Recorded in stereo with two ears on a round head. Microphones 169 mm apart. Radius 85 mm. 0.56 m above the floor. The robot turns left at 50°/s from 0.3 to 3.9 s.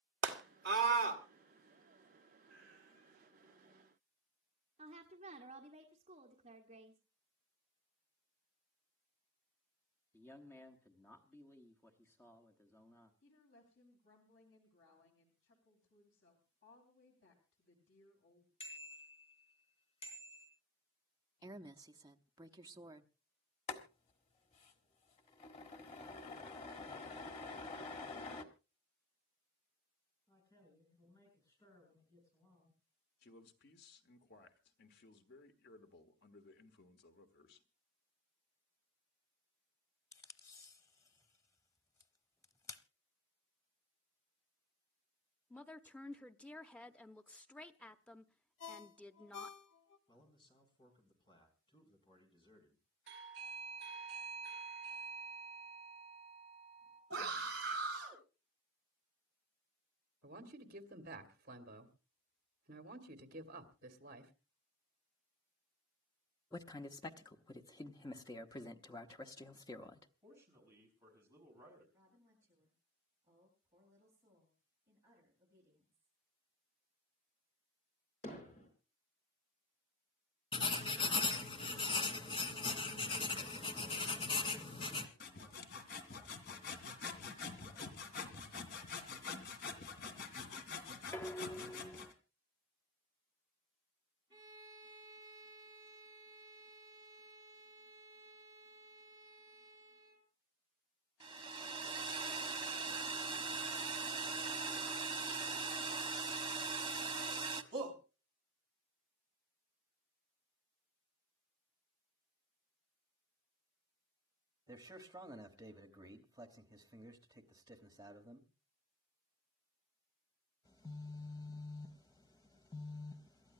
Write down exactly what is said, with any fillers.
Ah! I'll have to run or I'll be late for school, declared Grace. The young man could not believe what he saw with his own eyes. Peter left him grumbling and growling and chuckled to himself all the way back to the dear old... Aramis, he said, break your sword. I tell you, it will make it stir when it gets along. She loves peace and quiet, and feels very irritable under the influence of others. Mother turned her dear head and looked straight at them and did not. Well, on the South Fork of the Platte, two of the party deserted. I want you to give them back, Flambeau, and I want you to give up this life. What kind of spectacle would its hidden hemisphere present to our terrestrial spheroid? Fortunately for his little rider, Robin went to her. Oh, poor little soul, in utter obedience. They're sure strong enough, David agreed, flexing his fingers to take the stiffness out of them.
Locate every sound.
0.2 s a scream: 85° right, 2.5 m; by 1.2 s 130° right, 2.5 m
2.5 s a cat meowing: 70° right, 3.5 m; by 3.2 s 110° right, 3.5 m
4.8 s a woman speaking: 35° right (ahead or behind), 1.5 m
10.1 s a man speaking: 15° left (ahead or behind), 1.1 m
13.2 s a woman speaking: 75° left (ahead or behind), 3 m
18.6 s a bicycle bell: 30° left (ahead or behind), 5 m
21.4 s a woman speaking: 20° right (ahead or behind), 0.8 m
23.7 s boiling: 35° left (ahead or behind), 1.6 m
30.3 s a man speaking: 15° left (ahead or behind), 8.5 m
33.2 s a man speaking: 60° left (ahead or behind), 1.5 m
40.1 s tape being pulled: 15° left (ahead or behind), 0.7 m
45.5 s a woman speaking: 5° left (ahead or behind), 0.7 m
48.6 s a ringtone: 70° left (ahead or behind), 1.5 m
50.1 s a man speaking: 25° left (ahead or behind), 4.5 m
53.1 s a doorbell: 65° right (ahead or behind), 4 m
57.1 s a scream: 55° right (ahead or behind), 7 m
60.2 s a man speaking: 50° right (ahead or behind), 2.0 m
66.5 s a man speaking: 20° left (ahead or behind), 1.0 m
70.2 s a man speaking: 15° right (ahead or behind), 6 m
71.9 s a woman speaking: 15° right (ahead or behind), 9.5 m
78.2 s hammering: 40° left (ahead or behind), 5.5 m
80.5 s writing: 30° left (ahead or behind), 1.7 m
85.2 s sawing: 60° left (ahead or behind), 2.5 m
91.1 s dishes clattering: 10° left (ahead or behind), 0.7 m
94.3 s a violin: 20° right (ahead or behind), 3 m
101.2 s a hair dryer: 25° right (ahead or behind), 1.1 m
107.7 s a shout: 30° right (ahead or behind), 3 m
114.7 s a man speaking: 20° right (ahead or behind), 1.2 m
120.7 s a phone buzzing: 20° left (ahead or behind), 1.1 m